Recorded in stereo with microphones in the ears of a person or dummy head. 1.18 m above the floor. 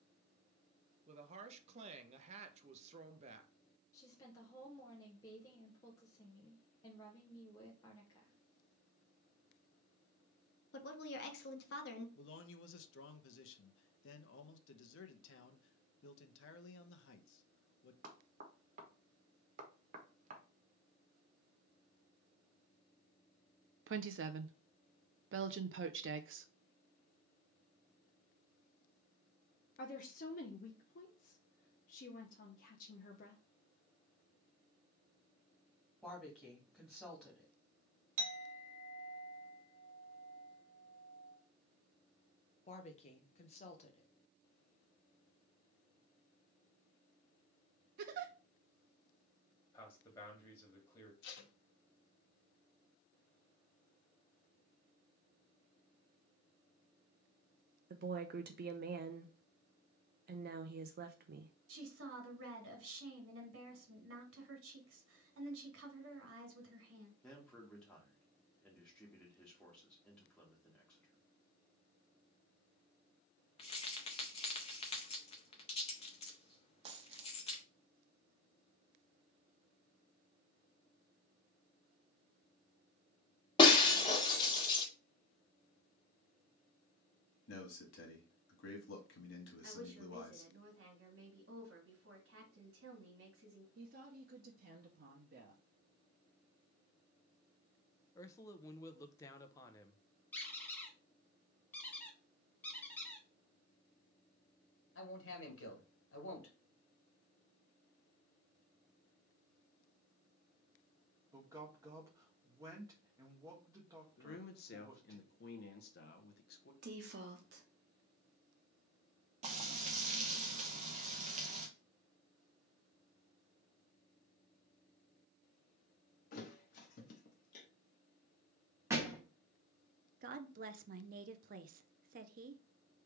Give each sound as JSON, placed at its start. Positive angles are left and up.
{"t": 1.1, "sound": "a woman speaking", "side_deg": -35, "distance_m": 0.7}
{"t": 3.9, "sound": "a woman speaking", "side_deg": 20, "distance_m": 0.7}
{"t": 10.7, "sound": "a woman speaking", "side_deg": 65, "distance_m": 1.1}
{"t": 12.2, "sound": "a man speaking", "side_deg": 75, "distance_m": 0.8}
{"t": 18.0, "sound": "knocking", "side_deg": -45, "distance_m": 1.2}
{"t": 23.9, "sound": "a woman speaking", "side_deg": -55, "distance_m": 0.5}
{"t": 29.8, "sound": "a woman speaking", "side_deg": 50, "distance_m": 0.7}
{"t": 36.0, "sound": "a woman speaking", "side_deg": 0, "distance_m": 2.0}
{"t": 38.2, "sound": "a clink", "side_deg": -80, "distance_m": 1.4}
{"t": 42.7, "sound": "a woman speaking", "side_deg": 40, "distance_m": 0.8}
{"t": 48.0, "sound": "a giggle", "side_deg": -60, "distance_m": 0.7}
{"t": 49.7, "sound": "a man speaking", "side_deg": 15, "distance_m": 1.6}
{"t": 51.2, "sound": "tape being pulled", "side_deg": 70, "distance_m": 1.1}
{"t": 57.9, "sound": "a woman speaking", "side_deg": -45, "distance_m": 0.5}
{"t": 61.7, "sound": "a woman speaking", "side_deg": -85, "distance_m": 1.9}
{"t": 67.2, "sound": "a man speaking", "side_deg": 5, "distance_m": 1.5}
{"t": 73.6, "sound": "keys jangling", "side_deg": 35, "distance_m": 1.0}
{"t": 76.8, "sound": "a dropped coin", "side_deg": -35, "distance_m": 0.8}
{"t": 83.6, "sound": "breaking glass", "side_deg": 25, "distance_m": 1.2}
{"t": 87.5, "sound": "a man speaking", "side_deg": 65, "distance_m": 1.7}
{"t": 89.6, "sound": "a woman speaking", "side_deg": -70, "distance_m": 1.7}
{"t": 93.8, "sound": "a woman speaking", "side_deg": -50, "distance_m": 1.0}
{"t": 98.2, "sound": "a man speaking", "side_deg": 20, "distance_m": 0.6}
{"t": 100.3, "sound": "a squeak", "side_deg": 10, "distance_m": 1.0}
{"t": 105.0, "sound": "a man speaking", "side_deg": 70, "distance_m": 1.9}
{"t": 111.3, "sound": "a man speaking", "side_deg": -15, "distance_m": 1.4}
{"t": 114.2, "sound": "a man speaking", "side_deg": 55, "distance_m": 0.9}
{"t": 116.8, "sound": "a woman speaking", "side_deg": -55, "distance_m": 1.1}
{"t": 119.4, "sound": "frying", "side_deg": -35, "distance_m": 0.7}
{"t": 126.3, "sound": "a thud", "side_deg": 50, "distance_m": 0.9}
{"t": 128.9, "sound": "a thud", "side_deg": -15, "distance_m": 1.2}
{"t": 130.2, "sound": "a woman speaking", "side_deg": -45, "distance_m": 0.5}